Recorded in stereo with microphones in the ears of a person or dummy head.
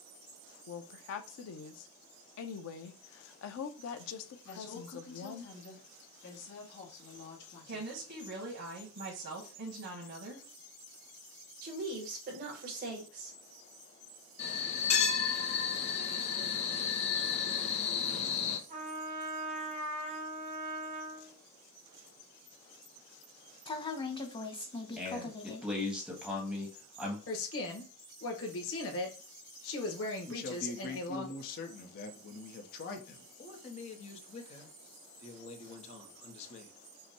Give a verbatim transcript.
Well, perhaps it is. Anyway, I hope that just the presence of one... Then serve hot on a large platter. Can this be really I, myself, and not another? She leaves, but not forsakes. Tell how range of voice may be and cultivated. It blazed upon me. I'm her skin, what could be seen of it, she was wearing breeches and a long... We shall be a great deal more certain of that when we have tried them. Or they may have used wicker, the young lady went on, undismayed.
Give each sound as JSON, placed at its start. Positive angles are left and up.
{"t": 0.7, "sound": "a woman speaking", "side_deg": 75, "distance_m": 0.5}
{"t": 4.5, "sound": "a woman speaking", "side_deg": 65, "distance_m": 1.8}
{"t": 7.7, "sound": "a woman speaking", "side_deg": -90, "distance_m": 1.2}
{"t": 11.6, "sound": "a woman speaking", "side_deg": -50, "distance_m": 2.0}
{"t": 14.4, "sound": "a bell", "side_deg": 40, "distance_m": 0.8}
{"t": 18.7, "sound": "a trumpet", "side_deg": -50, "distance_m": 2.5}
{"t": 23.6, "sound": "a woman speaking", "side_deg": 25, "distance_m": 0.7}
{"t": 25.0, "sound": "a man speaking", "side_deg": -5, "distance_m": 1.3}
{"t": 27.3, "sound": "a woman speaking", "side_deg": 70, "distance_m": 1.3}
{"t": 30.3, "sound": "a man speaking", "side_deg": 50, "distance_m": 0.8}
{"t": 33.4, "sound": "a man speaking", "side_deg": 40, "distance_m": 0.8}